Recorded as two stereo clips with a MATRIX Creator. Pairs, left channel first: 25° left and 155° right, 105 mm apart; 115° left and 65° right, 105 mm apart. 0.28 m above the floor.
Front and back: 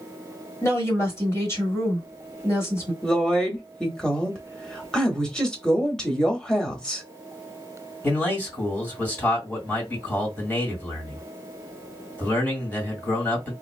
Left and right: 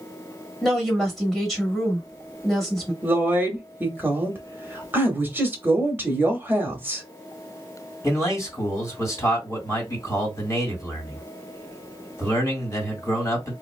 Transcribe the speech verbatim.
Now you must engage her room. Nelson Smith. Lloyd, he called, I was just going to your house. In lay schools was taught what might be called the native learning, the learning that had grown up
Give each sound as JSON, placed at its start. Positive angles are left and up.
{"t": 0.6, "sound": "a woman speaking", "azimuth_deg": 30, "distance_m": 1.3}
{"t": 3.0, "sound": "a woman speaking", "azimuth_deg": -45, "distance_m": 0.9}
{"t": 8.0, "sound": "a man speaking", "azimuth_deg": 80, "distance_m": 1.7}